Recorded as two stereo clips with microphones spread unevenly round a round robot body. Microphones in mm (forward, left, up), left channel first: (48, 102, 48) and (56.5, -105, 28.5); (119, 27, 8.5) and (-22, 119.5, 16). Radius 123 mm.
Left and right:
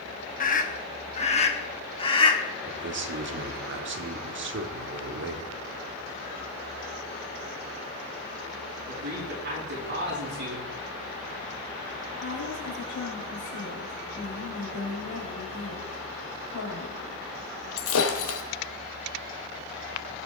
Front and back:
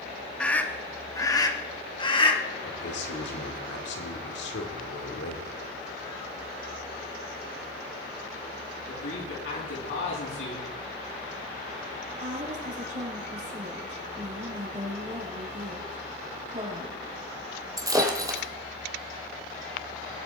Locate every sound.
0.4 s a scream: 50° left, 1.5 m; by 2.4 s 25° left, 2.5 m
2.7 s a man speaking: 65° right, 1.7 m
8.9 s a man speaking: 50° right, 7 m
12.2 s a woman speaking: 100° left, 4.5 m
17.8 s breaking glass: 75° left, 2 m